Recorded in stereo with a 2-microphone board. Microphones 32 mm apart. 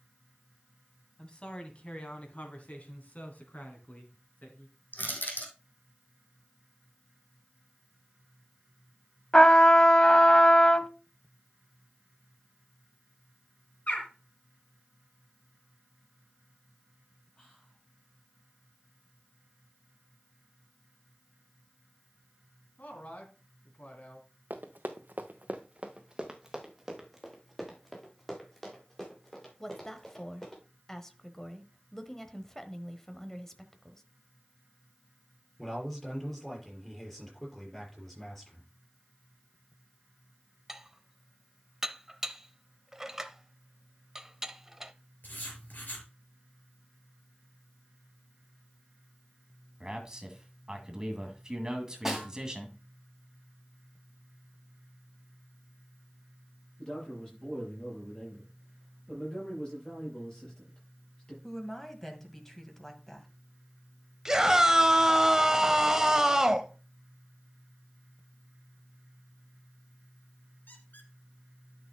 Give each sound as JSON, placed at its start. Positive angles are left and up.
{"t": 1.2, "sound": "a man speaking", "side_deg": 30, "distance_m": 1.9}
{"t": 4.9, "sound": "crushing", "side_deg": 75, "distance_m": 3.0}
{"t": 9.3, "sound": "a trumpet", "side_deg": 25, "distance_m": 0.6}
{"t": 13.9, "sound": "a bird", "side_deg": 55, "distance_m": 3.5}
{"t": 17.4, "sound": "whispering", "side_deg": 35, "distance_m": 8.5}
{"t": 22.8, "sound": "a man speaking", "side_deg": 60, "distance_m": 3.0}
{"t": 24.5, "sound": "running footsteps", "side_deg": -75, "distance_m": 1.7}
{"t": 29.6, "sound": "a woman speaking", "side_deg": 15, "distance_m": 1.1}
{"t": 35.6, "sound": "a man speaking", "side_deg": 10, "distance_m": 5.5}
{"t": 40.7, "sound": "dishes clattering", "side_deg": -15, "distance_m": 0.6}
{"t": 45.2, "sound": "writing", "side_deg": 65, "distance_m": 5.0}
{"t": 49.8, "sound": "a man speaking", "side_deg": -15, "distance_m": 2.0}
{"t": 52.0, "sound": "a snare drum", "side_deg": -5, "distance_m": 2.5}
{"t": 56.8, "sound": "a man speaking", "side_deg": 30, "distance_m": 6.5}
{"t": 61.4, "sound": "a woman speaking", "side_deg": 10, "distance_m": 1.9}
{"t": 64.2, "sound": "a scream", "side_deg": -15, "distance_m": 1.0}
{"t": 70.7, "sound": "a squeak", "side_deg": 70, "distance_m": 3.0}